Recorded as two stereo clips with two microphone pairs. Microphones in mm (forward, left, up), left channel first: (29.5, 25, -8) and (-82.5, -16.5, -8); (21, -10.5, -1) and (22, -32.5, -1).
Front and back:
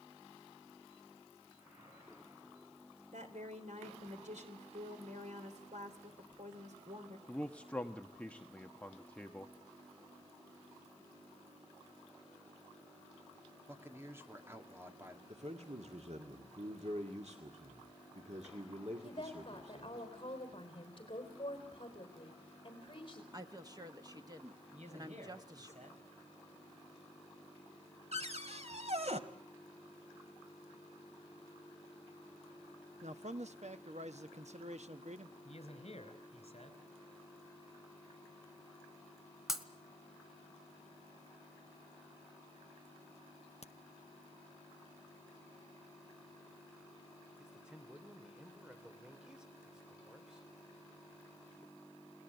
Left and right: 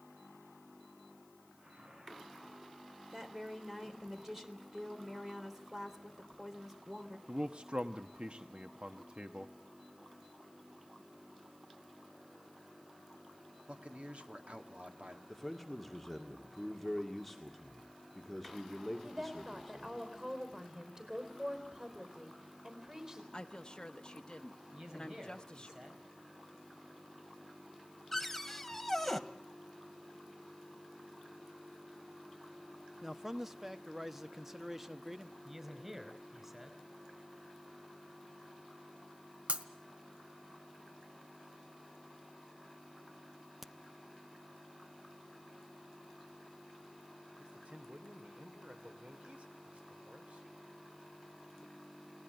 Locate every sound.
1.5 s a whoosh: 85° right, 9 m
3.1 s a woman speaking: 160° right, 3.5 m
7.3 s a man speaking: 60° right, 0.9 m
13.7 s a man speaking: 90° right, 2 m
15.3 s a man speaking: 175° right, 1.9 m
19.0 s a woman speaking: 20° right, 4 m
23.3 s a woman speaking: 150° left, 0.9 m
24.7 s a man speaking: 145° right, 5.5 m
28.1 s a cupboard door: straight behind, 1.3 m
33.0 s a man speaking: 160° right, 0.9 m
35.5 s a man speaking: 10° right, 4 m
39.5 s breaking glass: 75° right, 1.4 m
43.6 s a crack: 5° right, 0.5 m
47.4 s a man speaking: 75° right, 3 m